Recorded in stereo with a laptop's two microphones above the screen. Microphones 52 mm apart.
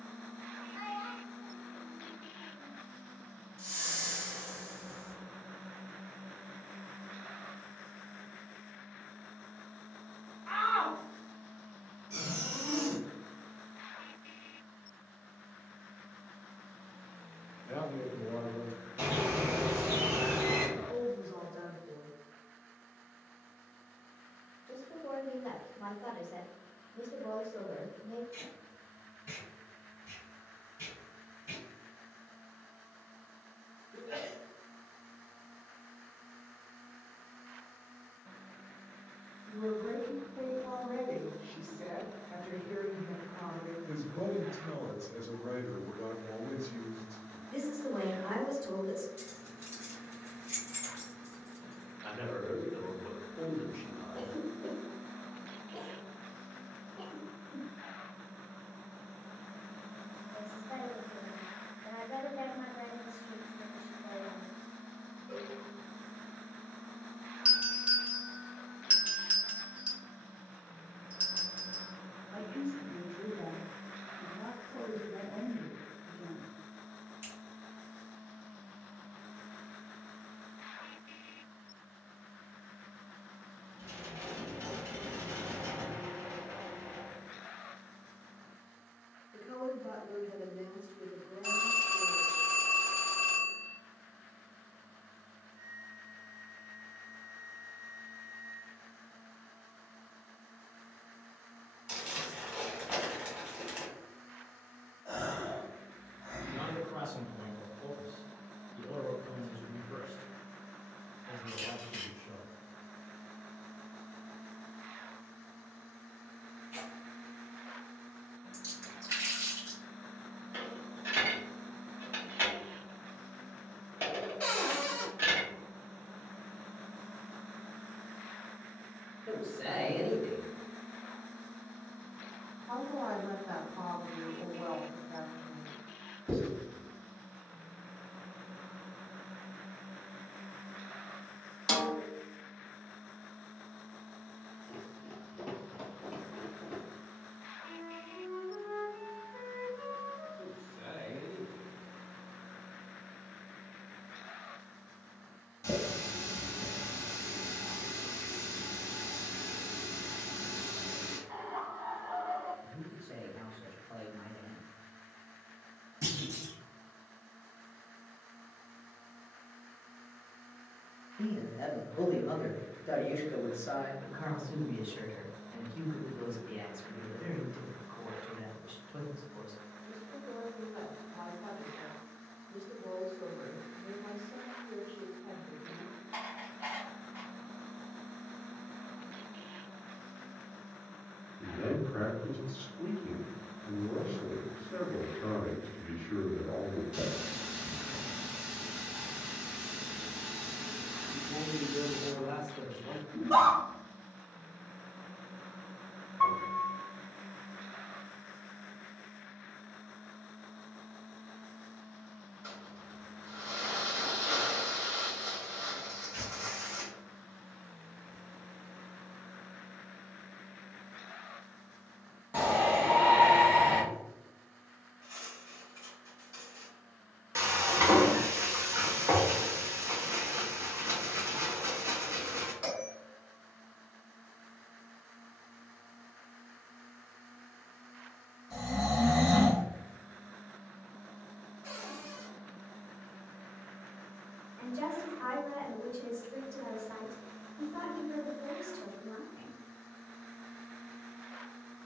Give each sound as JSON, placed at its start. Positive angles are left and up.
{"t": 0.7, "sound": "a child speaking", "side_deg": -80, "distance_m": 1.6}
{"t": 3.6, "sound": "a whoosh", "side_deg": -65, "distance_m": 1.3}
{"t": 10.5, "sound": "a shout", "side_deg": 5, "distance_m": 0.6}
{"t": 12.1, "sound": "a zipper", "side_deg": -65, "distance_m": 1.3}
{"t": 17.6, "sound": "a man speaking", "side_deg": 45, "distance_m": 0.6}
{"t": 19.0, "sound": "a bird", "side_deg": -45, "distance_m": 1.1}
{"t": 20.8, "sound": "a woman speaking", "side_deg": -70, "distance_m": 0.5}
{"t": 24.7, "sound": "a woman speaking", "side_deg": 30, "distance_m": 0.6}
{"t": 28.3, "sound": "tape being pulled", "side_deg": -65, "distance_m": 1.9}
{"t": 33.9, "sound": "a sneeze", "side_deg": -45, "distance_m": 1.1}
{"t": 39.5, "sound": "a woman speaking", "side_deg": -10, "distance_m": 0.7}
{"t": 43.9, "sound": "a man speaking", "side_deg": -70, "distance_m": 1.4}
{"t": 47.5, "sound": "a woman speaking", "side_deg": -20, "distance_m": 1.5}
{"t": 49.2, "sound": "keys jangling", "side_deg": -55, "distance_m": 1.4}
{"t": 52.0, "sound": "a man speaking", "side_deg": -40, "distance_m": 1.3}
{"t": 54.1, "sound": "a cough", "side_deg": -10, "distance_m": 1.4}
{"t": 60.3, "sound": "a woman speaking", "side_deg": 65, "distance_m": 0.6}
{"t": 65.3, "sound": "a cowbell", "side_deg": -60, "distance_m": 1.6}
{"t": 67.5, "sound": "a doorbell", "side_deg": -20, "distance_m": 0.9}
{"t": 68.9, "sound": "a doorbell", "side_deg": -30, "distance_m": 0.8}
{"t": 72.3, "sound": "a woman speaking", "side_deg": -30, "distance_m": 0.6}
{"t": 77.2, "sound": "scissors", "side_deg": -50, "distance_m": 1.0}
{"t": 83.8, "sound": "dishes clattering", "side_deg": -80, "distance_m": 1.6}
{"t": 89.3, "sound": "a woman speaking", "side_deg": -25, "distance_m": 0.8}
{"t": 91.4, "sound": "a phone ringing", "side_deg": -25, "distance_m": 1.2}
{"t": 95.5, "sound": "a flute", "side_deg": -20, "distance_m": 1.0}
{"t": 101.9, "sound": "crumpling", "side_deg": -25, "distance_m": 1.4}
{"t": 105.0, "sound": "a gasp", "side_deg": -65, "distance_m": 1.6}
{"t": 106.5, "sound": "a man speaking", "side_deg": -75, "distance_m": 1.7}
{"t": 111.5, "sound": "a camera shutter", "side_deg": 15, "distance_m": 0.7}
{"t": 116.7, "sound": "tearing paper", "side_deg": -45, "distance_m": 0.9}
{"t": 118.5, "sound": "a splash", "side_deg": -80, "distance_m": 1.2}
{"t": 120.5, "sound": "a dropped coin", "side_deg": -50, "distance_m": 0.9}
{"t": 124.4, "sound": "a cupboard door", "side_deg": 25, "distance_m": 0.6}
{"t": 129.3, "sound": "a man speaking", "side_deg": -40, "distance_m": 1.2}
{"t": 132.7, "sound": "a woman speaking", "side_deg": -80, "distance_m": 1.5}
{"t": 136.3, "sound": "writing", "side_deg": -70, "distance_m": 1.9}
{"t": 141.7, "sound": "a snare drum", "side_deg": 15, "distance_m": 0.5}
{"t": 144.7, "sound": "running footsteps", "side_deg": 20, "distance_m": 1.1}
{"t": 147.6, "sound": "a flute", "side_deg": -65, "distance_m": 1.7}
{"t": 150.4, "sound": "a man speaking", "side_deg": -50, "distance_m": 1.0}
{"t": 155.6, "sound": "a running tap", "side_deg": 80, "distance_m": 0.7}
{"t": 161.3, "sound": "laughter", "side_deg": -85, "distance_m": 1.8}
{"t": 162.6, "sound": "a man speaking", "side_deg": -50, "distance_m": 1.0}
{"t": 166.0, "sound": "a clunk", "side_deg": -80, "distance_m": 0.9}
{"t": 171.2, "sound": "a man speaking", "side_deg": 55, "distance_m": 0.7}
{"t": 174.0, "sound": "a man speaking", "side_deg": -25, "distance_m": 0.8}
{"t": 179.8, "sound": "a woman speaking", "side_deg": -40, "distance_m": 1.4}
{"t": 186.1, "sound": "dishes clattering", "side_deg": -40, "distance_m": 0.9}
{"t": 191.4, "sound": "a man speaking", "side_deg": 25, "distance_m": 0.8}
{"t": 196.9, "sound": "a running tap", "side_deg": -20, "distance_m": 0.6}
{"t": 201.1, "sound": "a man speaking", "side_deg": -5, "distance_m": 0.8}
{"t": 203.1, "sound": "a scream", "side_deg": -65, "distance_m": 1.3}
{"t": 206.2, "sound": "a piano", "side_deg": -75, "distance_m": 1.7}
{"t": 212.4, "sound": "crumpling", "side_deg": -55, "distance_m": 1.6}
{"t": 216.1, "sound": "tearing paper", "side_deg": -25, "distance_m": 1.5}
{"t": 222.3, "sound": "a shout", "side_deg": -35, "distance_m": 1.0}
{"t": 225.0, "sound": "cutlery clinking", "side_deg": -75, "distance_m": 1.1}
{"t": 227.3, "sound": "frying", "side_deg": -60, "distance_m": 0.5}
{"t": 232.6, "sound": "a bell", "side_deg": -30, "distance_m": 1.3}
{"t": 238.5, "sound": "snoring", "side_deg": -10, "distance_m": 1.3}
{"t": 241.6, "sound": "a cupboard door", "side_deg": -70, "distance_m": 1.9}
{"t": 244.6, "sound": "a woman speaking", "side_deg": -65, "distance_m": 1.7}